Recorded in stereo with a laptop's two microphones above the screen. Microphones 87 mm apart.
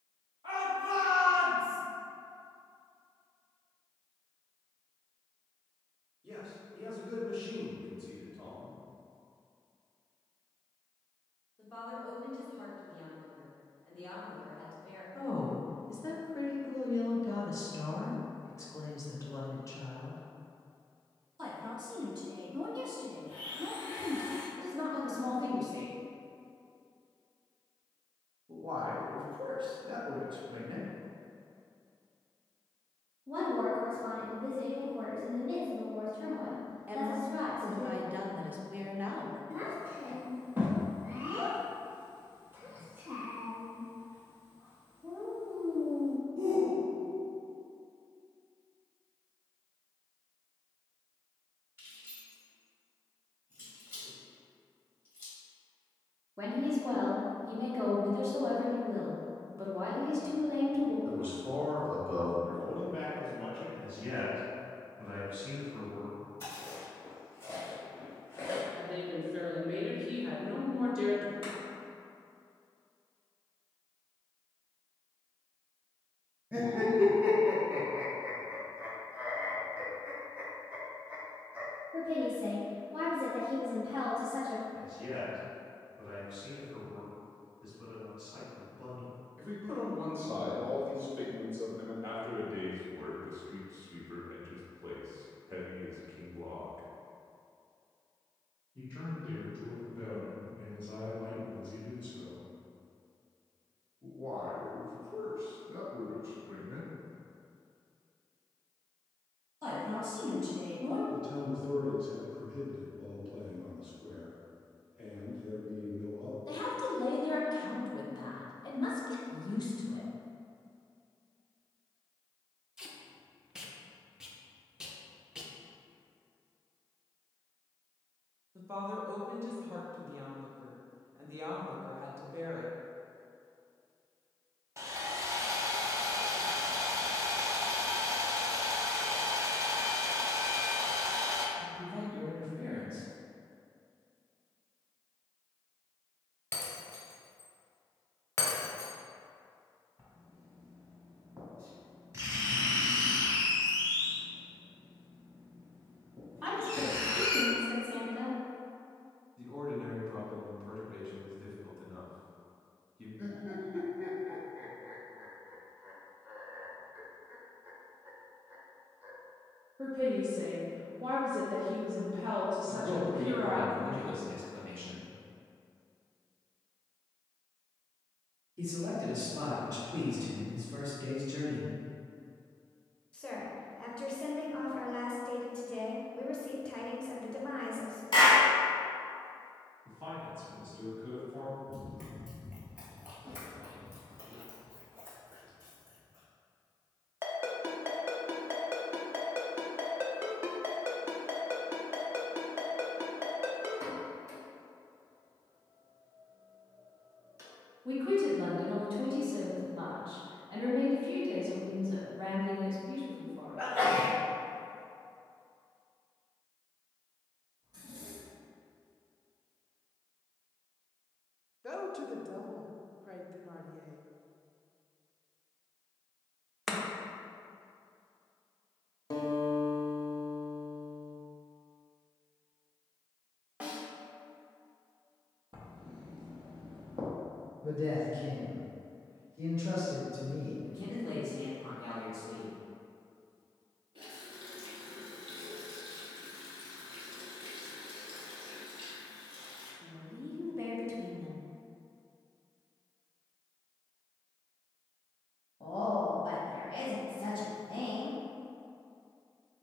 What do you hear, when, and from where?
0.4 s a shout: 60° right (ahead or behind), 1.8 m; by 1.8 s 45° right (ahead or behind), 1.0 m
6.2 s a man speaking: centre (ahead or behind), 1.3 m
11.6 s a woman speaking: 15° left (ahead or behind), 1.2 m
15.1 s a woman speaking: 35° left (ahead or behind), 0.7 m
21.4 s a woman speaking: 55° right (ahead or behind), 1.3 m
23.2 s a blender: 25° left (ahead or behind), 1.1 m
24.6 s a woman speaking: 45° right (ahead or behind), 1.0 m
28.5 s a man speaking: 65° right (ahead or behind), 0.7 m
33.3 s a woman speaking: 20° right (ahead or behind), 0.6 m
36.9 s a woman speaking: 20° right (ahead or behind), 0.7 m
39.5 s a child speaking: 25° right (ahead or behind), 0.7 m
46.4 s a shout: 55° right (ahead or behind), 0.6 m
51.8 s keys jangling: 25° right (ahead or behind), 1.6 m
56.4 s a woman speaking: 35° right (ahead or behind), 0.8 m
61.0 s a man speaking: 25° right (ahead or behind), 1.4 m
62.4 s a man speaking: 10° left (ahead or behind), 1.4 m
63.8 s a man speaking: 20° right (ahead or behind), 1.4 m
66.4 s chewing: 30° left (ahead or behind), 1.2 m
68.8 s a woman speaking: 15° right (ahead or behind), 1.7 m
71.4 s chopping: 85° right, 1.2 m
76.5 s laughter: 20° right (ahead or behind), 0.6 m
81.9 s a woman speaking: 60° right (ahead or behind), 1.1 m
84.7 s a man speaking: 5° right (ahead or behind), 1.3 m
89.4 s a man speaking: 30° right (ahead or behind), 1.3 m
92.0 s a man speaking: 35° right (ahead or behind), 1.1 m
98.8 s a man speaking: 20° left (ahead or behind), 0.8 m
104.0 s a man speaking: 30° right (ahead or behind), 0.8 m
109.6 s a woman speaking: 30° right (ahead or behind), 1.3 m
111.1 s a man speaking: 10° right (ahead or behind), 1.1 m
116.5 s a woman speaking: 55° left (ahead or behind), 0.6 m
122.8 s tape being pulled: 10° right (ahead or behind), 0.5 m
128.6 s a woman speaking: 30° right (ahead or behind), 0.6 m
134.8 s sawing: 35° right (ahead or behind), 0.5 m
141.6 s a man speaking: 10° right (ahead or behind), 1.2 m
146.5 s breaking glass: 25° left (ahead or behind), 0.7 m
150.0 s writing: 35° right (ahead or behind), 1.6 m
156.4 s a woman speaking: 20° right (ahead or behind), 1.9 m
159.4 s a man speaking: 10° right (ahead or behind), 1.4 m
163.2 s laughter: 20° right (ahead or behind), 1.0 m
169.8 s a woman speaking: 55° right (ahead or behind), 0.7 m
172.7 s a man speaking: 30° right (ahead or behind), 1.8 m
178.6 s a man speaking: 45° right (ahead or behind), 1.6 m
183.1 s a woman speaking: 10° left (ahead or behind), 0.7 m
188.1 s a clap: 60° left (ahead or behind), 1.0 m
189.8 s a man speaking: 20° right (ahead or behind), 1.4 m
191.7 s running footsteps: 5° left (ahead or behind), 1.2 m; by 196.2 s 35° right (ahead or behind), 2.5 m
197.2 s a ringtone: 30° right (ahead or behind), 0.5 m
203.8 s a pop: 35° right (ahead or behind), 0.8 m
207.8 s a woman speaking: 75° right (ahead or behind), 1.3 m
213.6 s a sneeze: 25° right (ahead or behind), 1.6 m
217.6 s a zipper: 50° right (ahead or behind), 0.8 m
221.6 s a woman speaking: 5° left (ahead or behind), 0.5 m
226.7 s chopping: centre (ahead or behind), 0.5 m
229.1 s a guitar: 45° left (ahead or behind), 0.6 m
233.6 s a snare drum: 20° right (ahead or behind), 0.6 m
235.5 s writing: 65° right (ahead or behind), 0.7 m
237.6 s a man speaking: 30° right (ahead or behind), 1.0 m
240.6 s a man speaking: 40° left (ahead or behind), 0.7 m
243.9 s a running tap: 80° right, 0.9 m
249.8 s a woman speaking: 30° right (ahead or behind), 0.7 m
255.6 s a woman speaking: 60° left (ahead or behind), 0.9 m